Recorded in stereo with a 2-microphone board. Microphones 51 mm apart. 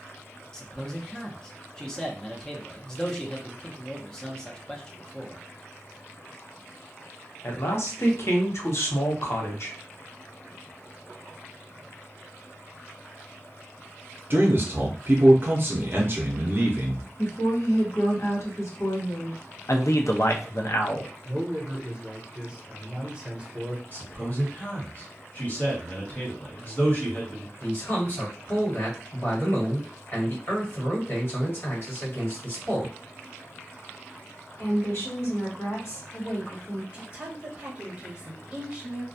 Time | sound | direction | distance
0.5 | a man speaking | 15° left (ahead or behind) | 0.7 m
7.4 | a man speaking | 55° left (ahead or behind) | 0.8 m
14.3 | a man speaking | 40° right (ahead or behind) | 0.5 m
17.2 | a woman speaking | 70° left (ahead or behind) | 1.0 m
19.7 | a man speaking | 70° left (ahead or behind) | 0.5 m
21.2 | a man speaking | 20° right (ahead or behind) | 0.9 m
23.9 | a man speaking | 35° left (ahead or behind) | 1.2 m
27.6 | a man speaking | 50° left (ahead or behind) | 1.4 m
34.6 | a woman speaking | 55° left (ahead or behind) | 1.3 m
36.9 | a woman speaking | 35° right (ahead or behind) | 0.8 m